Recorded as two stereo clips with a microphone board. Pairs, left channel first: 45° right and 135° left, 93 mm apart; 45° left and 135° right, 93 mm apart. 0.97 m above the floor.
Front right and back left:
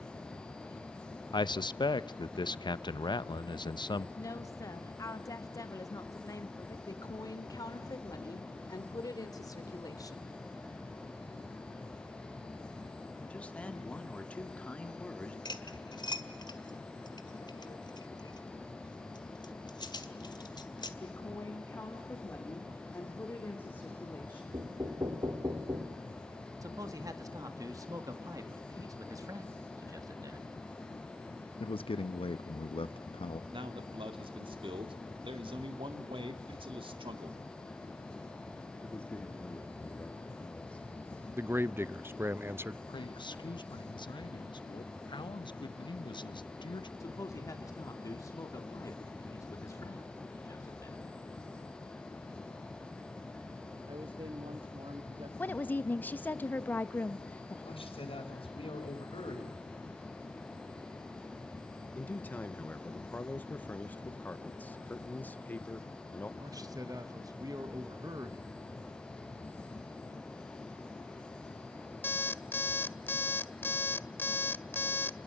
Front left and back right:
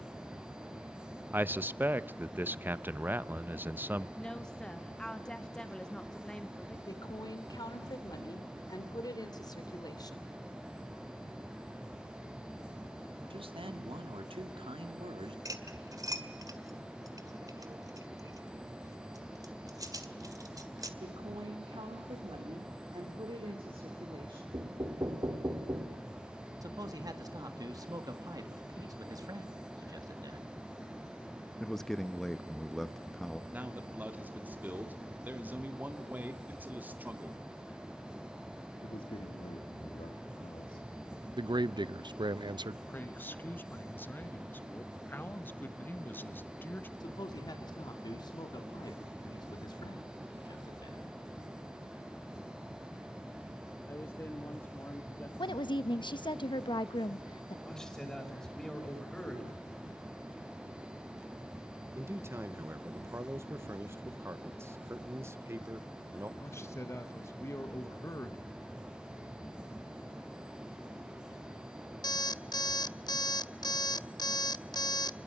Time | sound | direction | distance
1.3 | a man speaking | 70° right | 0.8 m
4.2 | a woman speaking | 30° right | 0.9 m
6.9 | a woman speaking | straight ahead | 3 m
13.3 | a man speaking | 120° right | 2 m
15.4 | cutlery clinking | 85° right | 2 m
21.0 | a woman speaking | 110° right | 3 m
24.5 | knocking | straight behind | 2 m
26.6 | a man speaking | straight behind | 2 m
31.6 | a man speaking | 40° right | 0.9 m
33.5 | a man speaking | 155° left | 2 m
38.8 | a man speaking | 30° left | 2.5 m
41.4 | a man speaking | 165° right | 0.5 m
42.9 | a man speaking | 20° right | 1.1 m
47.0 | a man speaking | 5° left | 2.5 m
53.9 | a man speaking | 110° left | 1.1 m
55.4 | a woman speaking | 25° left | 1.1 m
57.6 | a man speaking | 40° right | 5.5 m
62.0 | a man speaking | 100° right | 1.0 m
66.4 | a man speaking | 100° left | 1.4 m
72.0 | an alarm clock | 20° left | 0.6 m